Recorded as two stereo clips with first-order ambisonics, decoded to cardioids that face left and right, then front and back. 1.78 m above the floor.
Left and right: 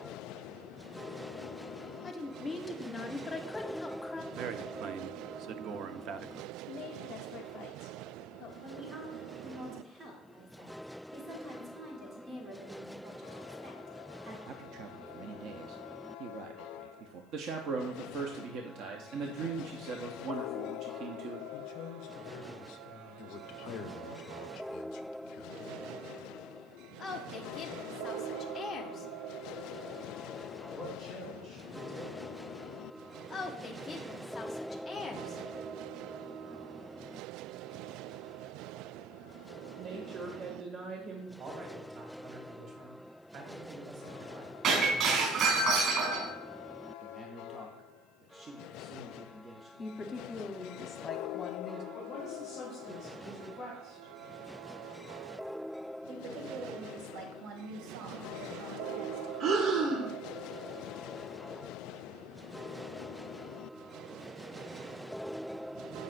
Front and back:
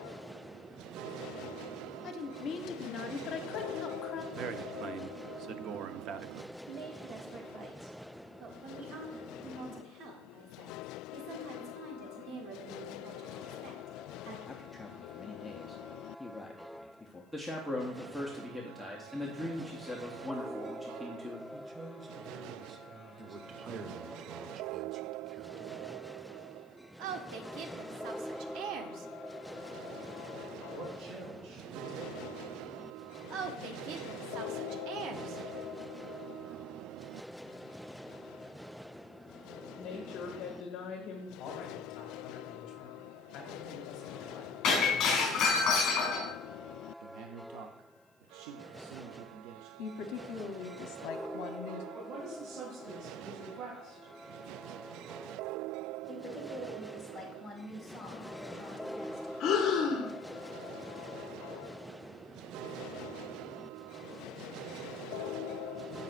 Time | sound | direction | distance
2.0 | a woman speaking | 20° left | 0.8 m
4.3 | a man speaking | 135° right | 0.6 m
6.7 | a woman speaking | 135° left | 0.8 m
8.6 | a woman speaking | 150° right | 1.6 m
14.5 | a man speaking | 80° right | 0.6 m
17.3 | a man speaking | 95° right | 0.8 m
21.5 | a man speaking | 115° left | 1.5 m
23.2 | a man speaking | 125° left | 0.9 m
27.0 | a woman speaking | 155° left | 1.3 m
30.7 | a man speaking | 170° right | 4 m
33.3 | a woman speaking | 165° left | 1.2 m
39.8 | a woman speaking | 40° right | 1.4 m
41.4 | a man speaking | 45° right | 2.5 m
44.6 | breaking glass | 45° right | 4.5 m
47.0 | a man speaking | 165° right | 0.7 m
49.8 | a woman speaking | 15° left | 0.7 m
51.9 | a woman speaking | 155° left | 3 m
56.1 | a woman speaking | 95° right | 2 m
59.4 | breathing | 55° right | 1.5 m